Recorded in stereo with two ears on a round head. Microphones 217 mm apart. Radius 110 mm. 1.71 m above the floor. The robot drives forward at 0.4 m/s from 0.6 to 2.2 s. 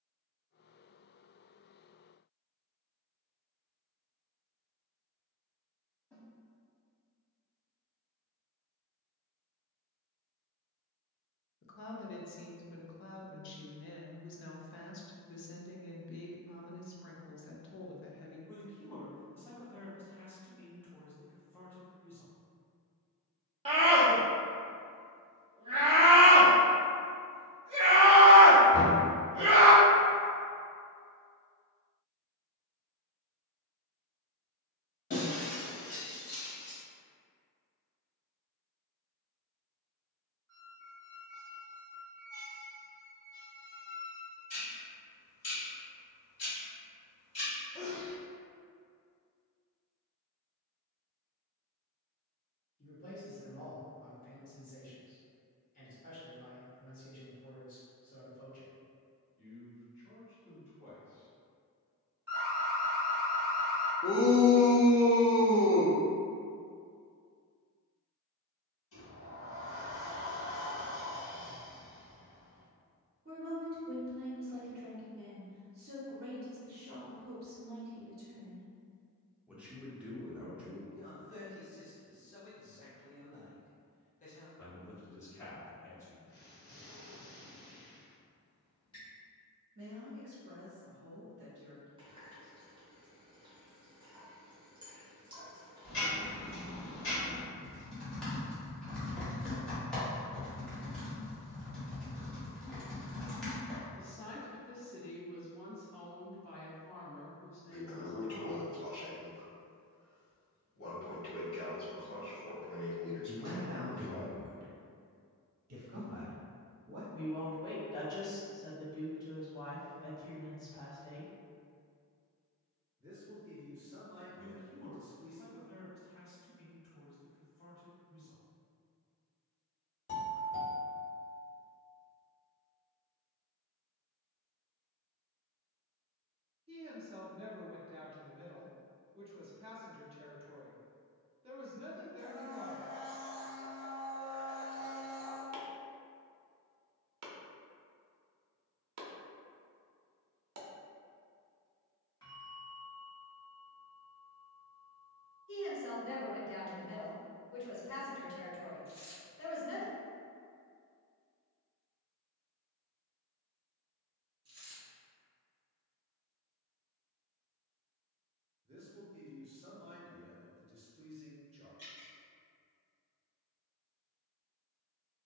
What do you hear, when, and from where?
6.1 s a snare drum: 5° left (ahead or behind), 0.6 m
11.6 s a woman speaking: 50° left (ahead or behind), 0.5 m
18.5 s a man speaking: 10° left (ahead or behind), 0.7 m
23.6 s a scream: 25° right (ahead or behind), 1.0 m
28.7 s knocking: 45° right (ahead or behind), 1.0 m
35.1 s breaking glass: 35° left (ahead or behind), 1.1 m
40.5 s a squeak: 15° left (ahead or behind), 1.0 m
44.5 s ticking: 30° left (ahead or behind), 2.0 m
47.7 s a sneeze: 5° left (ahead or behind), 1.2 m
52.8 s a man speaking: 35° left (ahead or behind), 1.3 m
59.4 s a man speaking: 50° left (ahead or behind), 1.6 m
62.3 s an alarm: 10° right (ahead or behind), 1.3 m
64.0 s a shout: 20° left (ahead or behind), 0.7 m
68.9 s a sliding door: 55° left (ahead or behind), 1.3 m
73.2 s a woman speaking: 40° right (ahead or behind), 0.7 m
79.5 s a man speaking: 5° right (ahead or behind), 0.5 m
80.9 s a man speaking: 30° left (ahead or behind), 0.8 m
84.6 s a man speaking: 10° left (ahead or behind), 1.2 m
86.3 s an explosion: 45° left (ahead or behind), 0.7 m
88.3 s a squeak: 20° left (ahead or behind), 1.1 m
89.8 s a woman speaking: 50° right (ahead or behind), 0.7 m
92.0 s a running tap: 20° right (ahead or behind), 0.8 m
95.8 s ticking: 50° left (ahead or behind), 1.4 m
97.5 s typing on a keyboard: 5° left (ahead or behind), 0.9 m
104.0 s a woman speaking: 10° left (ahead or behind), 1.5 m
107.7 s a toilet flushing: 65° left (ahead or behind), 1.5 m
113.3 s a man speaking: 60° right (ahead or behind), 0.6 m
117.1 s a woman speaking: 15° left (ahead or behind), 0.6 m
123.0 s a man speaking: 10° right (ahead or behind), 1.0 m
124.4 s a man speaking: 25° left (ahead or behind), 1.7 m
130.1 s a doorbell: 30° left (ahead or behind), 1.6 m
136.7 s a woman speaking: 25° right (ahead or behind), 0.8 m
142.2 s a blender: 15° left (ahead or behind), 1.5 m
145.5 s chopping: 75° right (ahead or behind), 0.5 m
152.2 s a bell: 15° left (ahead or behind), 0.9 m
155.5 s a woman speaking: 55° left (ahead or behind), 0.9 m
158.8 s a dropped coin: 10° right (ahead or behind), 1.2 m
164.4 s a dropped coin: 20° right (ahead or behind), 1.7 m
168.7 s a man speaking: 25° right (ahead or behind), 0.5 m
171.8 s dripping: 10° right (ahead or behind), 1.4 m